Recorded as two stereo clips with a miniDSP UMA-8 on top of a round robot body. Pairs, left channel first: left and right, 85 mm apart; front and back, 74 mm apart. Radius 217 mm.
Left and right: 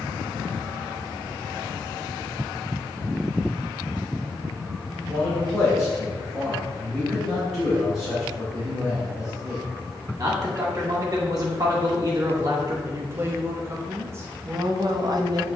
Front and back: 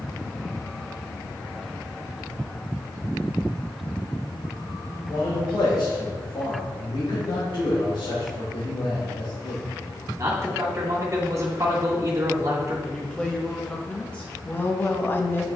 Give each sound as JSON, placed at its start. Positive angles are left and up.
{"t": 5.1, "sound": "a man speaking", "azimuth_deg": 0, "distance_m": 2.5}
{"t": 10.2, "sound": "a man speaking", "azimuth_deg": -135, "distance_m": 2.0}
{"t": 12.8, "sound": "a man speaking", "azimuth_deg": -65, "distance_m": 1.1}
{"t": 14.4, "sound": "a woman speaking", "azimuth_deg": -60, "distance_m": 1.2}